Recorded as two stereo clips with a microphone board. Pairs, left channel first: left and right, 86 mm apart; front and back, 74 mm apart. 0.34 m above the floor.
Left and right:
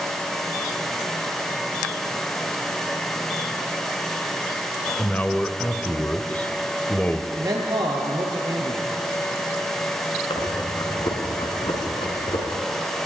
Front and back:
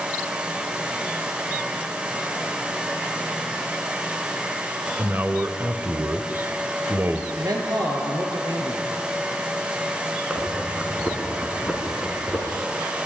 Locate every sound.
5.0 s a man speaking: 150° left, 1.3 m
7.4 s a man speaking: 145° right, 6 m
10.3 s breathing: 105° left, 4 m